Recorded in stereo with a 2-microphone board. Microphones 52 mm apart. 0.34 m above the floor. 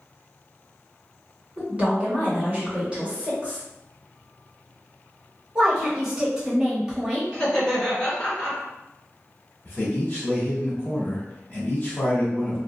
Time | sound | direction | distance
1.6 | a woman speaking | 25° right (ahead or behind) | 1.5 m
5.5 | a woman speaking | 10° right (ahead or behind) | 1.2 m
7.3 | laughter | 10° left (ahead or behind) | 1.7 m
9.7 | a man speaking | 25° left (ahead or behind) | 1.0 m